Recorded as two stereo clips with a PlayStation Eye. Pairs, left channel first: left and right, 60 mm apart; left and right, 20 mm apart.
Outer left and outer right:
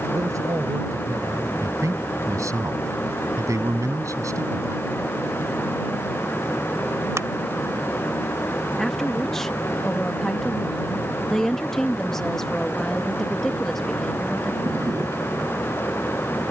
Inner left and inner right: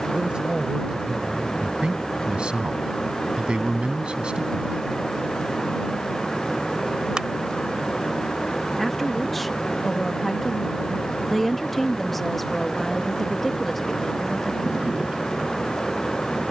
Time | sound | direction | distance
0.1 | a man speaking | 60° right (ahead or behind) | ?
1.6 | a man speaking | 60° right (ahead or behind) | ?
7.2 | crushing | 50° right (ahead or behind) | ?
8.8 | a woman speaking | 5° left (ahead or behind) | ?
14.7 | a drawer | 65° right (ahead or behind) | ?